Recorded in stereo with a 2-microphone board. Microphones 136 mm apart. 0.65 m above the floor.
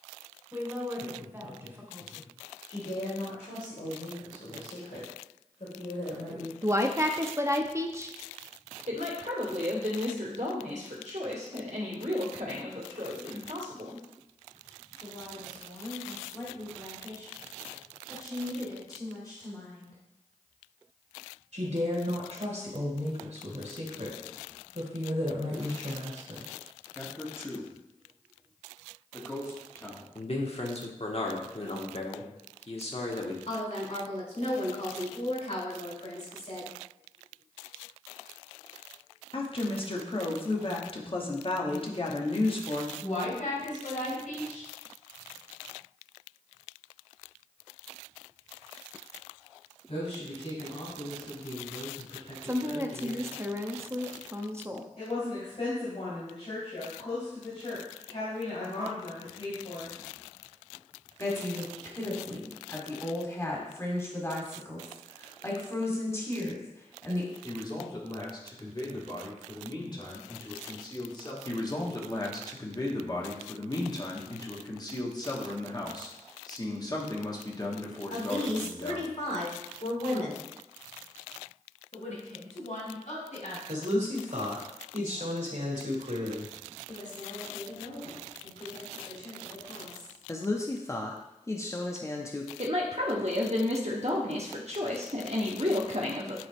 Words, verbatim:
We lowered it without difficulty. You dare not trust the old leaders with a secret, for fear that it might be... Do I practice what I preach? It might probably have been Mister Dogme's for choice, and any real cutting of the throat impossible. The wire was long and slightly blackish, but she needed it too much to mind. She dared not trust the old negress with her secret, for fear that it might reach her master. Chapter two. The Ghost Town. And being friends with Bernard, went on Gerald, he is sorry that we... Otto van Arkelitz, no one calls him fool or coward, Lord Prince, he said. After Mister Crow flew back to Pleasant Valley to gather news for... Do I practice what I preach? Those should be taken off the list of the those and protected. Something that teases tyrannously upon the soul. It was an expensive one in the churchyard, close to the church. Katerina Ivanovna had paid for it. Betsy looked pitifully at the old hat fringed with icicles, like frozen tears. And the he resolved at last to convey the body for the meantime into a concealed cellar. He resolved at last to convey the body for the meantime into a concealed cellar in the house, seeing something must be done before his daughter would die. thirty-five were women. But when it came to winding up the act, as Lucy thought, he'd shown his hand too clearly. As Lucy thought. He'd shown his hand too. It might probably have been Mister Dogme's for choice, and any real cutting of the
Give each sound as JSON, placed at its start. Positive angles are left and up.
{"t": 0.5, "sound": "a woman speaking", "side_deg": -20, "distance_m": 2.0}
{"t": 2.7, "sound": "a woman speaking", "side_deg": 75, "distance_m": 3.0}
{"t": 6.6, "sound": "a woman speaking", "side_deg": -20, "distance_m": 0.5}
{"t": 8.9, "sound": "a woman speaking", "side_deg": -60, "distance_m": 2.0}
{"t": 15.0, "sound": "a woman speaking", "side_deg": 30, "distance_m": 1.8}
{"t": 21.5, "sound": "a woman speaking", "side_deg": -55, "distance_m": 2.5}
{"t": 26.9, "sound": "a man speaking", "side_deg": 20, "distance_m": 1.3}
{"t": 30.1, "sound": "a man speaking", "side_deg": 50, "distance_m": 1.3}
{"t": 33.5, "sound": "a woman speaking", "side_deg": 60, "distance_m": 3.5}
{"t": 39.3, "sound": "a woman speaking", "side_deg": 40, "distance_m": 1.1}
{"t": 43.0, "sound": "a woman speaking", "side_deg": 75, "distance_m": 4.0}
{"t": 49.9, "sound": "a man speaking", "side_deg": 60, "distance_m": 4.0}
{"t": 52.4, "sound": "a woman speaking", "side_deg": -20, "distance_m": 0.7}
{"t": 55.0, "sound": "a woman speaking", "side_deg": 55, "distance_m": 3.0}
{"t": 61.2, "sound": "a woman speaking", "side_deg": 20, "distance_m": 1.8}
{"t": 67.4, "sound": "a man speaking", "side_deg": 30, "distance_m": 1.8}
{"t": 71.5, "sound": "a man speaking", "side_deg": 30, "distance_m": 1.3}
{"t": 78.1, "sound": "a woman speaking", "side_deg": 60, "distance_m": 2.5}
{"t": 81.9, "sound": "a woman speaking", "side_deg": 65, "distance_m": 2.5}
{"t": 83.7, "sound": "a man speaking", "side_deg": -65, "distance_m": 2.0}
{"t": 86.9, "sound": "a woman speaking", "side_deg": 60, "distance_m": 3.0}
{"t": 90.3, "sound": "a man speaking", "side_deg": 20, "distance_m": 0.6}
{"t": 92.6, "sound": "a woman speaking", "side_deg": -50, "distance_m": 0.9}